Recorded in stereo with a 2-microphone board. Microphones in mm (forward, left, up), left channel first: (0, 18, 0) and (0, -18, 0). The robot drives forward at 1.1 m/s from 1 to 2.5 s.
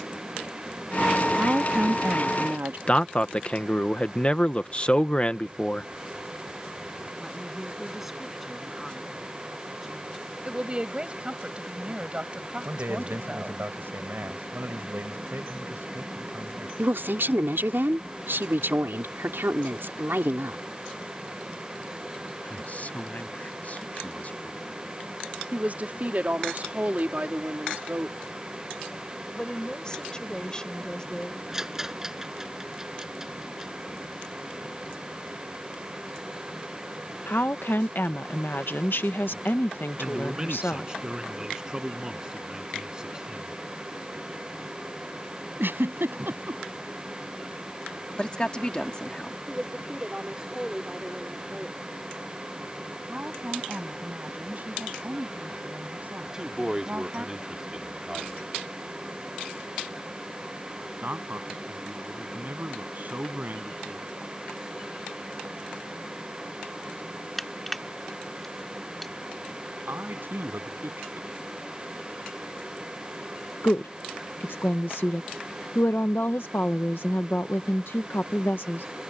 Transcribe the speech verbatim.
Dot thought the kangaroo had never looked so grand before. It will be a great comfort to be near Doctor Crockett's haunted cell. You will sanction the measure then? She rejoined, her countenance lighting up. He was defeated almost wholly by the women's vote. But in no situation does there... How can Emma imagine she has anything to learn herself? And there were many such during those troubled months of nineteen sixteen. But it's got to be done somehow. He was defeated almost wholly by the women's vote. How can Emma imagine she has anything to learn herself? Two boys were uninterested in Tiger. Dot thought the kangaroo had never looked so grand before. I too have a gift for you. Good, exclaimed the Sudak, who had armed all his followers and had brought with him two copper vessels,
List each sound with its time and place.
1.3 s a woman speaking: 65° right (ahead or behind); by 2.8 s 70° right (ahead or behind)
2.9 s a man speaking: 30° left (ahead or behind)
7.2 s a woman speaking: 5° right (ahead or behind)
10.4 s a woman speaking: 30° right (ahead or behind)
12.7 s a man speaking: 75° right (ahead or behind)
16.8 s a woman speaking: 75° right (ahead or behind)
22.4 s a man speaking: 45° left (ahead or behind)
25.5 s a woman speaking: 45° right (ahead or behind)
29.3 s a woman speaking: 20° left (ahead or behind)
31.5 s a rattle: 15° right (ahead or behind)
37.3 s a woman speaking: 65° left (ahead or behind)
40.0 s a man speaking: 20° right (ahead or behind)
45.6 s a giggle: 70° right (ahead or behind)
48.2 s a woman speaking: 25° left (ahead or behind)
49.5 s a woman speaking: 25° right (ahead or behind)
53.0 s a woman speaking: 45° right (ahead or behind)
56.3 s a man speaking: 20° right (ahead or behind)
61.0 s a man speaking: 50° right (ahead or behind)
67.4 s crushing: 5° left (ahead or behind)
69.9 s a man speaking: 75° right (ahead or behind)
73.6 s a woman speaking: 65° left (ahead or behind)